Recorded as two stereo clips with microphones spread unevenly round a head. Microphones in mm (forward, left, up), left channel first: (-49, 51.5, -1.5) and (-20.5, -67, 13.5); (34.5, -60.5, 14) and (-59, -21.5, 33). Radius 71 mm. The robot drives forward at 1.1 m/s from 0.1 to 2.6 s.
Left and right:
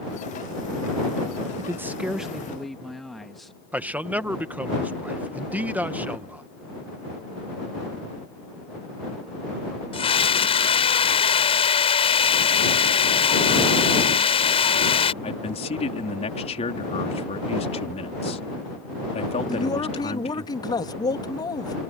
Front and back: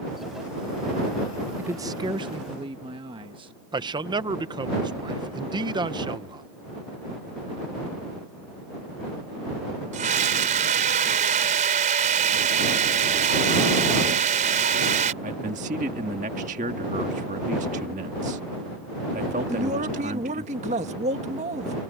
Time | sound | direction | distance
1.6 | a man speaking | 135° right | ?
3.7 | a man speaking | 155° right | ?
9.9 | a scream | 145° left | ?
15.2 | a man speaking | 140° left | ?
19.5 | a man speaking | 160° left | ?